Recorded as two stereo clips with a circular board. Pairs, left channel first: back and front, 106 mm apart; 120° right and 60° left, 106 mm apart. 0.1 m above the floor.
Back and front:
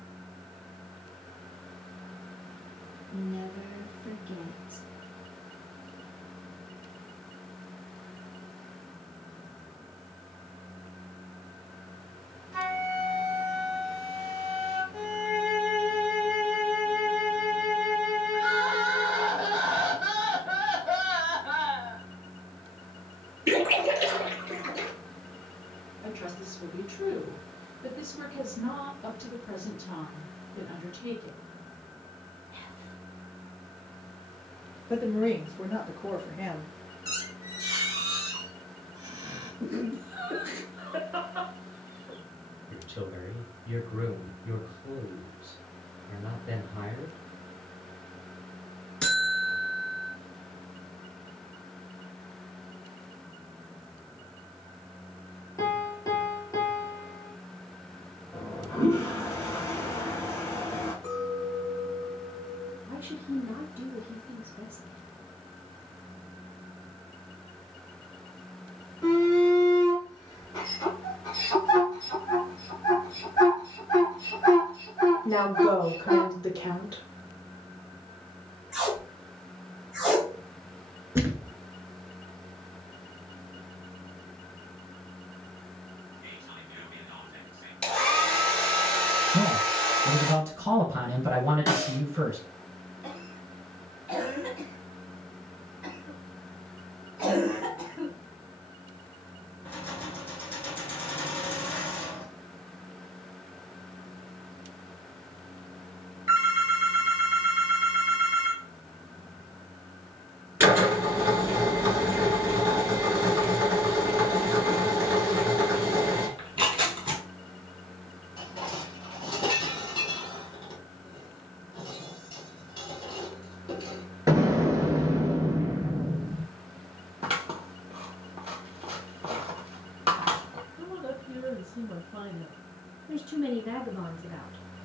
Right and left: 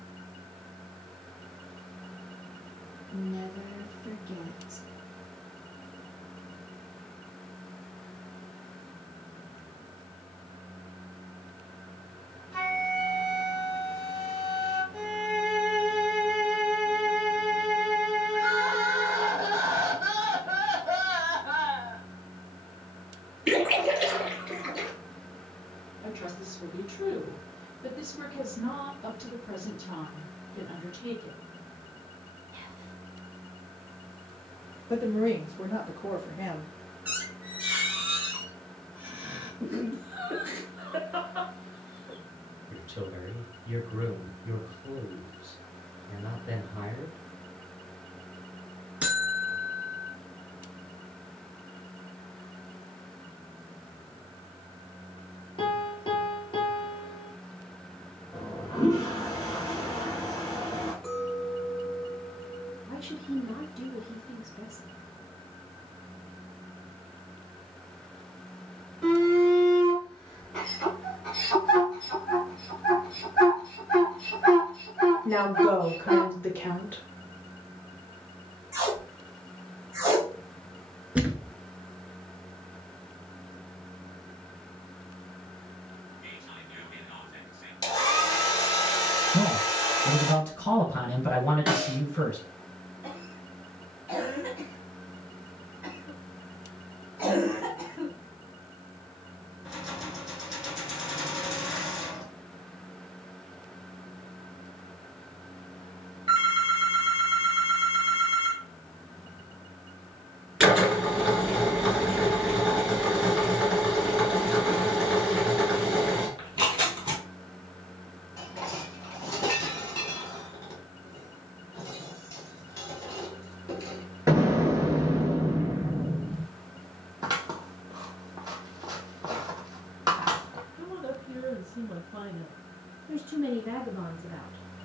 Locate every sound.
3.1 s a woman speaking: 65° left, 1.8 m
12.5 s a flute: 75° right, 1.7 m
14.9 s a violin: 25° right, 1.1 m
18.3 s crying: 70° left, 1.0 m
23.5 s a splash: 15° right, 1.9 m
26.0 s a woman speaking: 145° right, 1.8 m
32.5 s whispering: 45° left, 1.5 m
34.9 s a woman speaking: 105° right, 1.2 m
37.0 s a squeak: straight ahead, 1.3 m
39.6 s laughter: 25° left, 1.1 m
42.7 s a man speaking: 50° left, 1.8 m
49.0 s a buzzer: 115° left, 0.9 m
55.6 s a piano: 130° right, 0.7 m
58.3 s a toilet flushing: 135° right, 1.3 m
61.0 s a clink: 155° left, 1.3 m
62.9 s a woman speaking: 25° right, 1.1 m
69.0 s a shout: 160° left, 1.3 m
75.2 s a woman speaking: straight behind, 1.5 m
78.7 s tape being pulled: 85° left, 1.2 m
81.2 s a thud: straight ahead, 0.7 m
86.2 s whispering: 35° right, 1.1 m
87.8 s a hair dryer: 100° right, 0.9 m
89.3 s a man speaking: 50° right, 1.5 m
91.7 s a snare drum: 135° left, 1.0 m
93.0 s a cough: 55° left, 1.5 m
99.7 s keys jangling: 135° left, 1.1 m
106.3 s a phone ringing: 45° left, 1.5 m
110.6 s a drill: 15° right, 1.3 m
116.4 s tearing paper: 25° left, 1.3 m
118.4 s dishes clattering: 170° right, 1.3 m
124.3 s an explosion: 25° left, 0.7 m
127.2 s scissors: 10° left, 0.7 m
130.7 s a woman speaking: 30° left, 1.8 m
133.1 s a woman speaking: 65° left, 1.1 m